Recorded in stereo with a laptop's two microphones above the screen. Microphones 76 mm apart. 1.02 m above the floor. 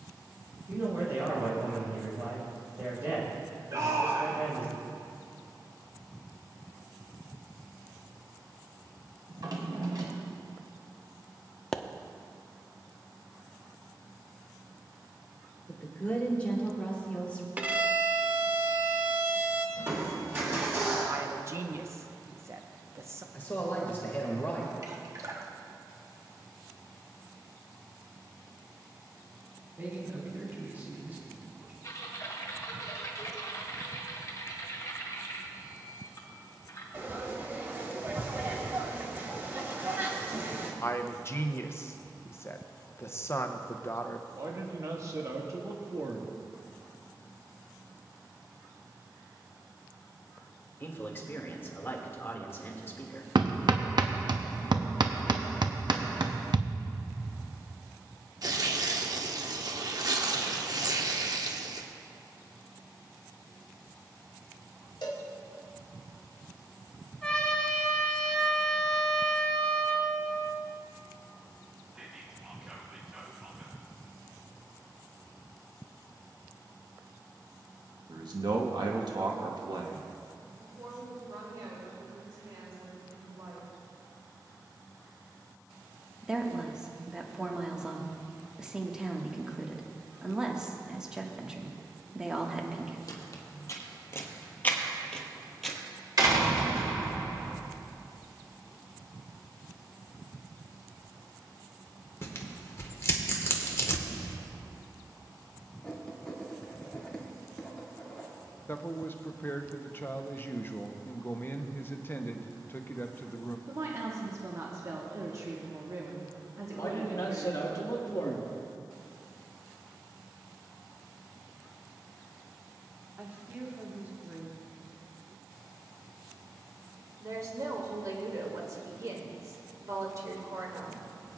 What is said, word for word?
You know where they are, White Woman, he replied. They are dead. Die! But the good and gentle Graciosa... I am a genius, he said. The sun... I saw a light just ahead on the right. Maybe the computer trees used. I am a genius, he said, the son of the daughter. Why did you not set out to look for him? Painful experience, alike to audience and to speaker. There is no idle talk or play. The world was running out over his hands and his life. There it was, about four miles off. The same town, he concluded. Unless, as Jeff ventured, they all had pink hair. Supper was prepared for the child as usual, and Gomin, his attendant, took it up to the room. But my absence will not spell irretrievable ruin, as it Why did you not set out to look for him? I fear for his brain. There's no holding Udo once he begins, volunteered Coronel.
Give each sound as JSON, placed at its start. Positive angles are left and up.
{"t": 0.7, "sound": "a man speaking", "side_deg": -30, "distance_m": 4.5}
{"t": 3.7, "sound": "a shout", "side_deg": -50, "distance_m": 2.5}
{"t": 9.3, "sound": "a drawer", "side_deg": -65, "distance_m": 1.6}
{"t": 11.7, "sound": "a pop", "side_deg": 5, "distance_m": 0.6}
{"t": 15.7, "sound": "a woman speaking", "side_deg": 20, "distance_m": 3.0}
{"t": 17.6, "sound": "a violin", "side_deg": -20, "distance_m": 0.5}
{"t": 19.8, "sound": "crushing", "side_deg": -35, "distance_m": 2.0}
{"t": 21.1, "sound": "a man speaking", "side_deg": -35, "distance_m": 0.8}
{"t": 23.3, "sound": "a man speaking", "side_deg": 25, "distance_m": 1.3}
{"t": 24.8, "sound": "dripping", "side_deg": -45, "distance_m": 1.0}
{"t": 29.8, "sound": "a man speaking", "side_deg": -25, "distance_m": 2.5}
{"t": 31.8, "sound": "typing on a keyboard", "side_deg": 45, "distance_m": 1.4}
{"t": 36.9, "sound": "frying", "side_deg": -30, "distance_m": 1.8}
{"t": 40.8, "sound": "a man speaking", "side_deg": 35, "distance_m": 0.5}
{"t": 44.4, "sound": "a man speaking", "side_deg": -45, "distance_m": 1.6}
{"t": 50.8, "sound": "a man speaking", "side_deg": 30, "distance_m": 1.9}
{"t": 53.4, "sound": "hammering", "side_deg": -70, "distance_m": 0.7}
{"t": 58.4, "sound": "tearing paper", "side_deg": -55, "distance_m": 0.8}
{"t": 65.0, "sound": "a cowbell", "side_deg": 70, "distance_m": 1.2}
{"t": 67.2, "sound": "a trumpet", "side_deg": 10, "distance_m": 1.4}
{"t": 72.0, "sound": "whispering", "side_deg": -10, "distance_m": 0.8}
{"t": 78.1, "sound": "a man speaking", "side_deg": -70, "distance_m": 1.2}
{"t": 80.6, "sound": "a woman speaking", "side_deg": -70, "distance_m": 2.5}
{"t": 86.2, "sound": "a woman speaking", "side_deg": -10, "distance_m": 1.4}
{"t": 93.1, "sound": "footsteps", "side_deg": 50, "distance_m": 1.5}
{"t": 96.2, "sound": "a door slam", "side_deg": -60, "distance_m": 3.0}
{"t": 102.2, "sound": "tearing paper", "side_deg": 35, "distance_m": 1.4}
{"t": 105.8, "sound": "writing", "side_deg": 15, "distance_m": 2.0}
{"t": 108.7, "sound": "a man speaking", "side_deg": 30, "distance_m": 0.6}
{"t": 113.7, "sound": "a woman speaking", "side_deg": -40, "distance_m": 1.0}
{"t": 116.8, "sound": "a man speaking", "side_deg": 50, "distance_m": 1.6}
{"t": 123.2, "sound": "a woman speaking", "side_deg": -25, "distance_m": 2.5}
{"t": 127.2, "sound": "a woman speaking", "side_deg": -45, "distance_m": 2.0}